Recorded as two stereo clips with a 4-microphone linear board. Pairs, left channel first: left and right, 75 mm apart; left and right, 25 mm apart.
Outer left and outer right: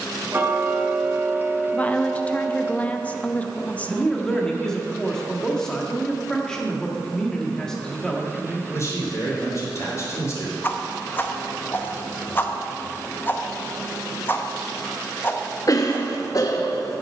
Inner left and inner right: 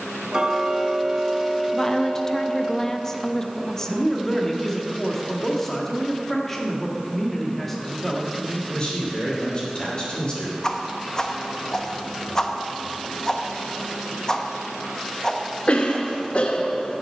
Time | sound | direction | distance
0.3 | ticking | 25° right (ahead or behind) | 1.6 m
1.7 | a woman speaking | 20° left (ahead or behind) | 0.6 m
3.9 | a man speaking | 10° left (ahead or behind) | 1.7 m
8.7 | a man speaking | 40° left (ahead or behind) | 2.5 m
10.6 | a whoosh | 25° left (ahead or behind) | 0.8 m
15.7 | a cough | 50° left (ahead or behind) | 0.9 m